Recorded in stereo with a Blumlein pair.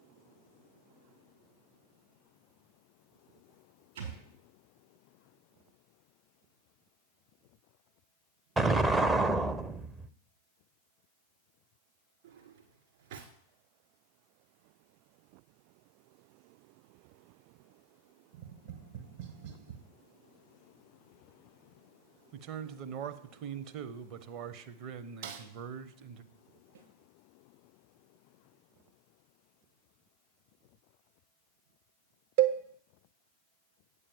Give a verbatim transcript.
We turned to the north between two, but to our chagrin, they converged into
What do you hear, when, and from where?
4.0 s a thud: 70° right, 5.5 m
8.6 s an explosion: 10° right, 0.6 m
12.2 s a drawer: 55° right, 2.5 m
18.3 s tapping: 60° right, 1.6 m
22.3 s a man speaking: 40° right, 0.9 m
25.2 s a snare drum: 55° right, 1.6 m
26.8 s a snare drum: 60° right, 5 m
32.4 s a cowbell: 55° right, 0.9 m